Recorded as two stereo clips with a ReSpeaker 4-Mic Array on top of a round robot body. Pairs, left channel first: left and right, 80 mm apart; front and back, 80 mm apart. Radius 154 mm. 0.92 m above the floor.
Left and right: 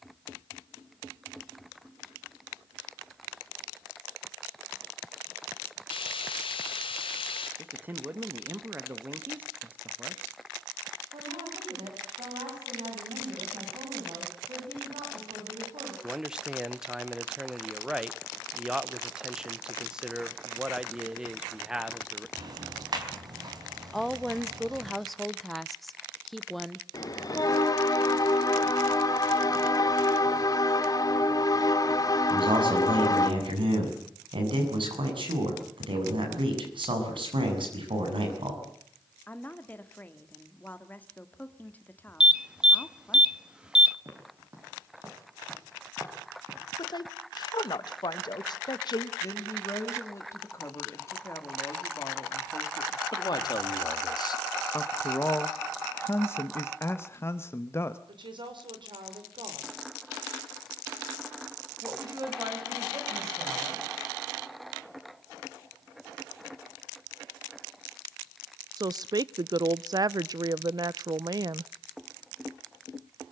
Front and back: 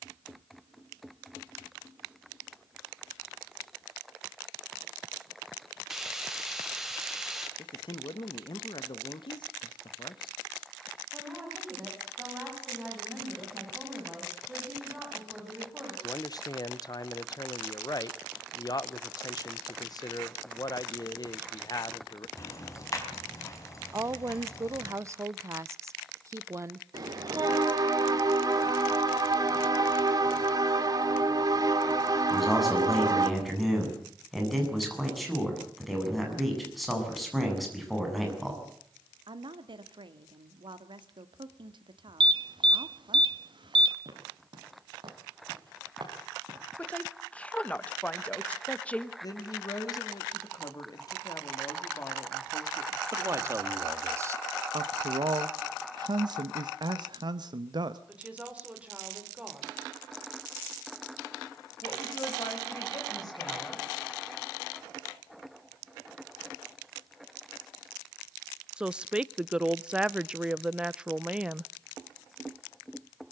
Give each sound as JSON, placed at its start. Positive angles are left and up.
{"t": 5.9, "sound": "frying", "azimuth_deg": 95, "distance_m": 1.0}
{"t": 7.6, "sound": "a man speaking", "azimuth_deg": -20, "distance_m": 1.0}
{"t": 11.1, "sound": "a woman speaking", "azimuth_deg": -100, "distance_m": 7.5}
{"t": 16.0, "sound": "a man speaking", "azimuth_deg": -10, "distance_m": 1.2}
{"t": 22.4, "sound": "ticking", "azimuth_deg": -50, "distance_m": 4.0}
{"t": 23.9, "sound": "a woman speaking", "azimuth_deg": 180, "distance_m": 1.0}
{"t": 26.9, "sound": "a bell", "azimuth_deg": 135, "distance_m": 1.9}
{"t": 32.3, "sound": "a man speaking", "azimuth_deg": -90, "distance_m": 8.0}
{"t": 39.3, "sound": "a woman speaking", "azimuth_deg": 160, "distance_m": 1.9}
{"t": 42.2, "sound": "an alarm", "azimuth_deg": -170, "distance_m": 1.7}
{"t": 44.0, "sound": "footsteps", "azimuth_deg": -150, "distance_m": 5.5}
{"t": 46.8, "sound": "a woman speaking", "azimuth_deg": 70, "distance_m": 1.7}
{"t": 49.2, "sound": "a woman speaking", "azimuth_deg": 40, "distance_m": 2.5}
{"t": 53.1, "sound": "a man speaking", "azimuth_deg": 125, "distance_m": 1.8}
{"t": 54.7, "sound": "a man speaking", "azimuth_deg": 150, "distance_m": 1.0}
{"t": 58.1, "sound": "a woman speaking", "azimuth_deg": -105, "distance_m": 4.5}
{"t": 61.8, "sound": "a woman speaking", "azimuth_deg": -40, "distance_m": 7.0}
{"t": 68.8, "sound": "a woman speaking", "azimuth_deg": -105, "distance_m": 0.5}